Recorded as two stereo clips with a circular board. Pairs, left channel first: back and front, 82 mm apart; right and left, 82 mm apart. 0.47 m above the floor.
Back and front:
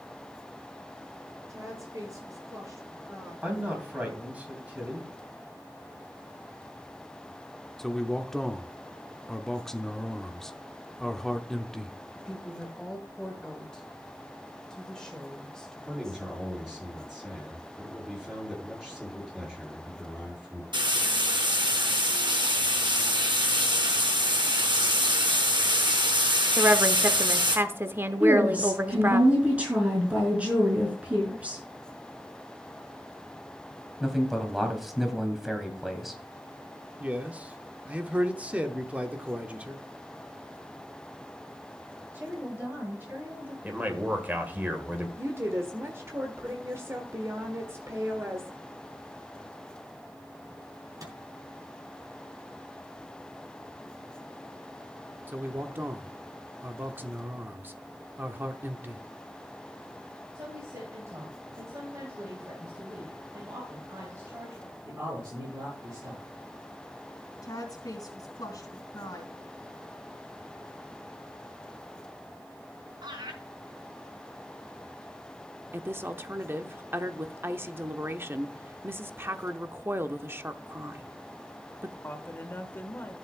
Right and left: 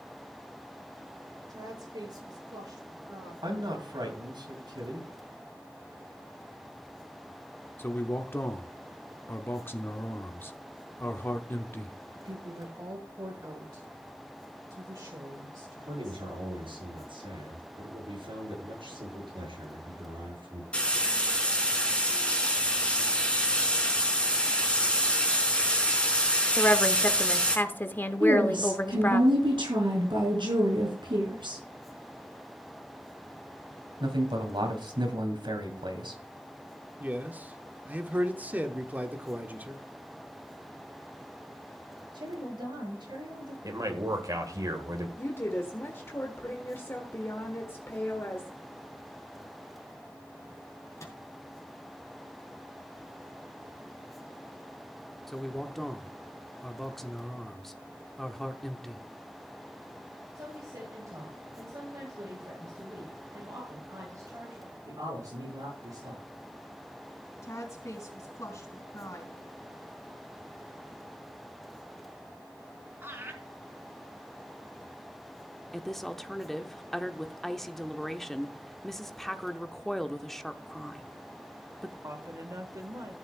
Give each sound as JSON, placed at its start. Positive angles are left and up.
{"t": 1.5, "sound": "a woman speaking", "azimuth_deg": 55, "distance_m": 8.0}
{"t": 3.4, "sound": "a man speaking", "azimuth_deg": 70, "distance_m": 3.5}
{"t": 7.8, "sound": "a man speaking", "azimuth_deg": -100, "distance_m": 0.7}
{"t": 12.1, "sound": "a woman speaking", "azimuth_deg": 100, "distance_m": 1.3}
{"t": 15.8, "sound": "a man speaking", "azimuth_deg": 85, "distance_m": 8.5}
{"t": 20.7, "sound": "frying", "azimuth_deg": -15, "distance_m": 4.0}
{"t": 26.6, "sound": "a woman speaking", "azimuth_deg": -40, "distance_m": 0.9}
{"t": 28.2, "sound": "a woman speaking", "azimuth_deg": 75, "distance_m": 5.0}
{"t": 34.0, "sound": "a man speaking", "azimuth_deg": 90, "distance_m": 2.5}
{"t": 37.0, "sound": "a man speaking", "azimuth_deg": 50, "distance_m": 1.1}
{"t": 42.1, "sound": "a woman speaking", "azimuth_deg": 65, "distance_m": 8.5}
{"t": 43.6, "sound": "a man speaking", "azimuth_deg": 65, "distance_m": 2.0}
{"t": 45.2, "sound": "a woman speaking", "azimuth_deg": -40, "distance_m": 1.4}
{"t": 51.0, "sound": "a microwave", "azimuth_deg": -40, "distance_m": 3.0}
{"t": 55.3, "sound": "a man speaking", "azimuth_deg": -5, "distance_m": 0.9}
{"t": 60.4, "sound": "a woman speaking", "azimuth_deg": 50, "distance_m": 3.0}
{"t": 64.8, "sound": "a man speaking", "azimuth_deg": 55, "distance_m": 8.0}
{"t": 67.4, "sound": "a woman speaking", "azimuth_deg": -145, "distance_m": 3.5}
{"t": 73.0, "sound": "laughter", "azimuth_deg": 25, "distance_m": 5.5}
{"t": 75.7, "sound": "a woman speaking", "azimuth_deg": -5, "distance_m": 0.7}
{"t": 82.0, "sound": "a woman speaking", "azimuth_deg": 125, "distance_m": 1.2}